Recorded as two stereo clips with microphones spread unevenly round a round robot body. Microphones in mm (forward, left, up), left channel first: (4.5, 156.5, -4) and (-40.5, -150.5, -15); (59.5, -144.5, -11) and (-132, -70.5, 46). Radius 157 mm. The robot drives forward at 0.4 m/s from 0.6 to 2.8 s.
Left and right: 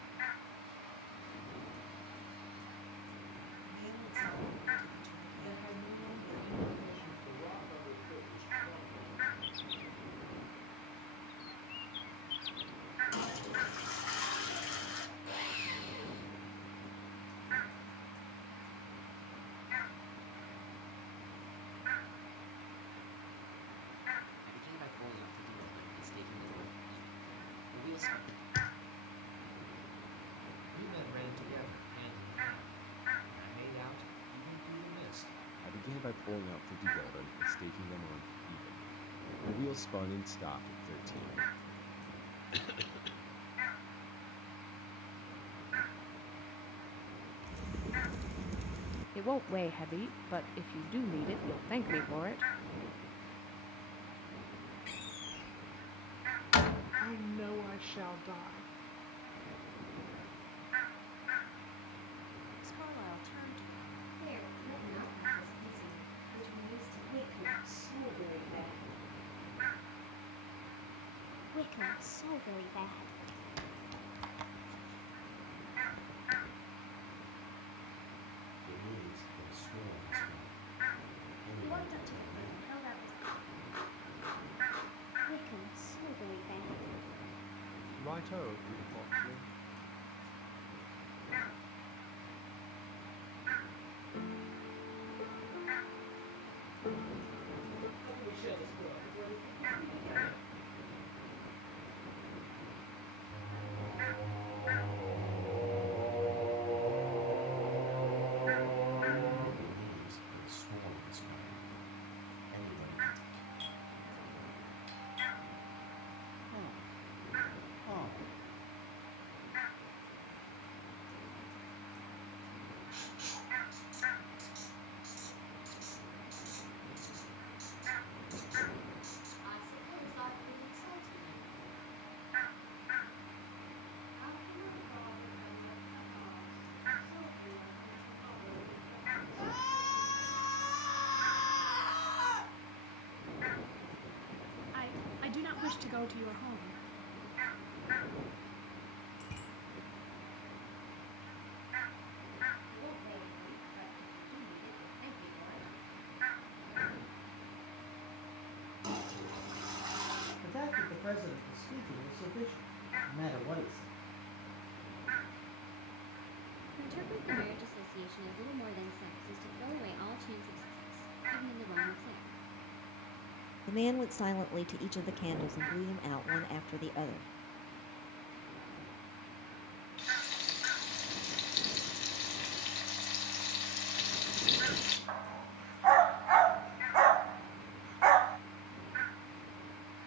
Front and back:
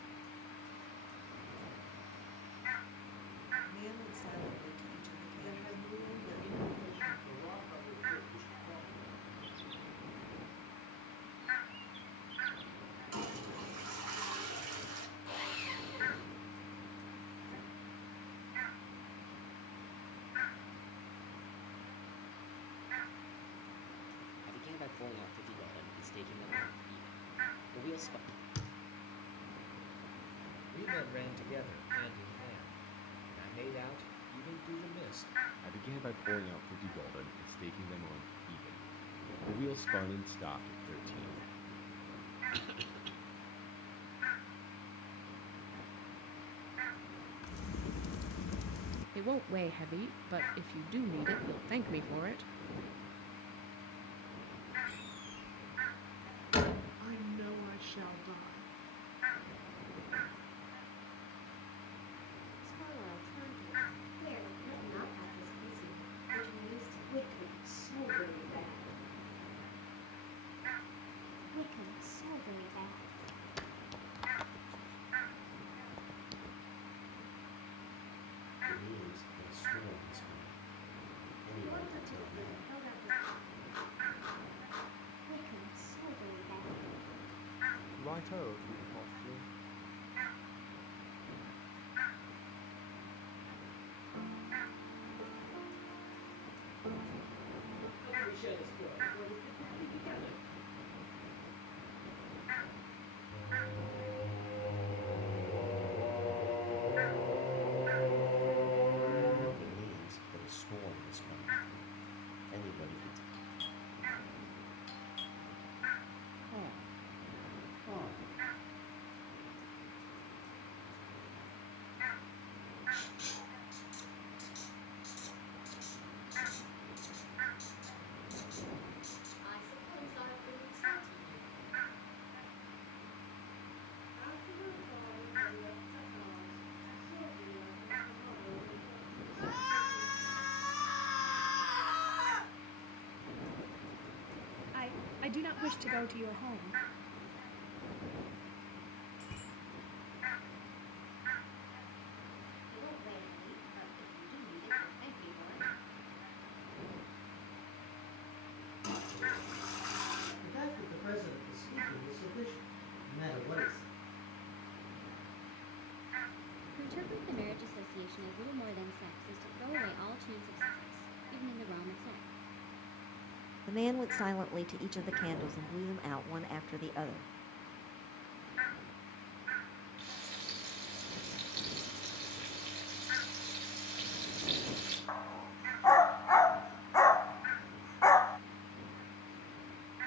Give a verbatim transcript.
Mammals are related to the The cat. Hymenian The English version of the rock under the foot was crumbled. I begin by pulling out fifty weapon and staking the wheel. The wheel spun. We then ran together, hand in hand. When I made out, even through the mist, I began by pulling out fifty golden and staking them on even. The wheel spun and stopped at thirteen. It won't weigh heavy, but if you do need it, you'll thank me for it. I know I shall die. Miss Carlyle turned to her. Here, let me not have this piece of you, which we used to... Wickham, so very bad. Wickham, so very bad. It means that a storm is coming. Anyone can tell now. Held out his... Wickham, so very bad. Right-o, Green Hawksley. Let me share this pearl before it is completely damaged. It means that a storm is coming. Anybody can... Ah. Ah. I suppose I've been expecting you. After my father had left the house, Sylvia and her mother went up to the I, I do not wish to go to your home. It won't weigh heavy, but if you do need it, you'll thank me for it. The fact that the president was speaking was sufficient, no matter what he said. To interpret the marriage association as little more than sex is to throw away all chance of success, even in the realm of sex. The man went silently to each of the candles and blew them out one after the other.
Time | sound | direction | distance
3.6 | a woman speaking | 65° right | 5.5 m
5.4 | a woman speaking | 5° left | 8 m
7.2 | a man speaking | 5° left | 7 m
9.4 | a bird | 90° left | 1.4 m
13.1 | a toilet flushing | 130° left | 4.5 m
15.3 | sawing | 15° left | 5.5 m
24.5 | a man speaking | 60° right | 1.9 m
28.3 | a crack | 15° left | 2.5 m
30.7 | a man speaking | 60° right | 3 m
35.6 | a man speaking | 10° left | 0.5 m
42.5 | a cough | 140° left | 2.5 m
47.4 | a crack | 25° right | 0.7 m
49.1 | a woman speaking | 165° left | 0.5 m
54.9 | a door slam | 50° left | 4.5 m
57.0 | a woman speaking | 175° left | 1.7 m
62.6 | a woman speaking | 50° left | 2 m
64.2 | a woman speaking | 35° right | 8 m
67.1 | a woman speaking | 45° right | 10 m
71.5 | a woman speaking | 120° left | 1.2 m
73.2 | footsteps | 115° right | 2.5 m
78.7 | a man speaking | 25° right | 7 m
81.6 | a woman speaking | 120° left | 5.5 m
83.2 | a clap | straight ahead | 7.5 m
85.3 | a woman speaking | 150° left | 1.6 m
88.0 | a man speaking | 10° right | 0.7 m
94.1 | a piano | 140° left | 1.3 m
98.0 | a man speaking | 45° right | 10 m
103.3 | singing | 25° right | 8.5 m
109.6 | a man speaking | 75° right | 3.5 m
113.3 | a doorbell | 25° right | 8 m
116.5 | a man speaking | 145° right | 0.9 m
117.9 | a man speaking | 65° left | 1.8 m
122.9 | writing | 50° right | 7 m
129.4 | a woman speaking | 55° right | 9.5 m
134.2 | a woman speaking | 60° right | 7 m
139.4 | a shout | 5° left | 7.5 m
144.7 | a woman speaking | 145° right | 1.8 m
149.2 | a bicycle bell | 15° left | 4 m
152.7 | a woman speaking | 35° right | 4.5 m
158.8 | a toilet flushing | 20° right | 4.5 m
160.4 | a man speaking | straight ahead | 4.5 m
166.8 | a woman speaking | 155° right | 1.3 m
173.7 | a woman speaking | 40° left | 0.7 m
180.0 | frying | 95° left | 6.5 m
185.1 | a dog barking | 100° right | 0.6 m